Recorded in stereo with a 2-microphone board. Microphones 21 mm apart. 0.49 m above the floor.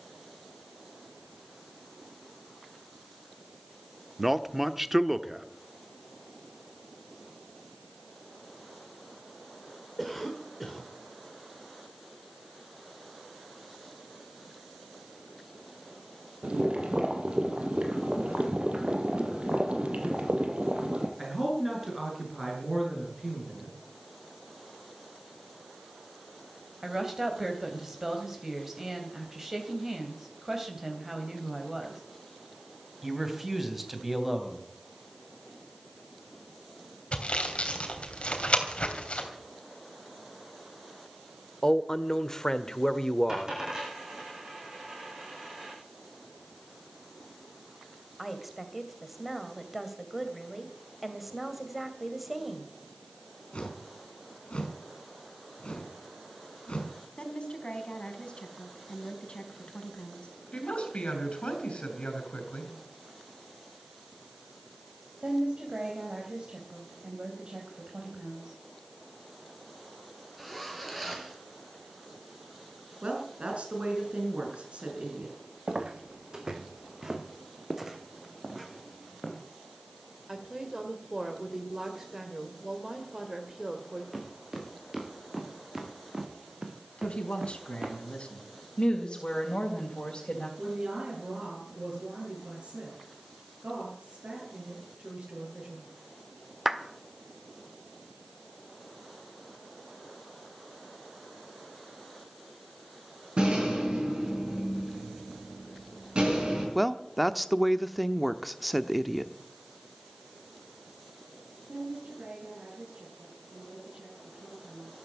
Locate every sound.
4.2 s a man speaking: 10° right (ahead or behind), 0.9 m
10.0 s a cough: 5° right (ahead or behind), 2 m
16.4 s boiling: 70° right (ahead or behind), 2.5 m
21.2 s a man speaking: 15° right (ahead or behind), 6 m
26.8 s a woman speaking: 15° right (ahead or behind), 2.5 m
33.0 s a man speaking: 15° right (ahead or behind), 2.5 m
37.1 s sawing: 70° left (ahead or behind), 3 m
41.6 s a man speaking: 30° left (ahead or behind), 1.2 m
43.3 s a dropped coin: 35° right (ahead or behind), 10 m
48.2 s a woman speaking: 5° right (ahead or behind), 2.5 m
53.5 s a whoosh: 60° left (ahead or behind), 5.5 m
57.2 s a woman speaking: 55° left (ahead or behind), 4 m
60.5 s a woman speaking: 60° left (ahead or behind), 5 m
65.2 s a woman speaking: 65° right (ahead or behind), 3.5 m
70.4 s a zipper: 5° right (ahead or behind), 5.5 m
73.0 s a woman speaking: 75° right (ahead or behind), 5 m
75.7 s footsteps: 50° right (ahead or behind), 2.5 m; by 79.4 s centre (ahead or behind), 2.5 m
80.3 s a woman speaking: 25° right (ahead or behind), 1.9 m
84.1 s footsteps: 15° right (ahead or behind), 4 m; by 88.0 s 50° right (ahead or behind), 3 m
87.0 s a man speaking: 65° left (ahead or behind), 3.5 m
88.8 s a woman speaking: 45° left (ahead or behind), 3 m
90.6 s a woman speaking: 80° right, 9 m
96.7 s a clap: 10° right (ahead or behind), 1.4 m
103.4 s a rattle: 55° right (ahead or behind), 9 m
106.8 s a woman speaking: centre (ahead or behind), 0.7 m
111.7 s a woman speaking: 80° right, 7.5 m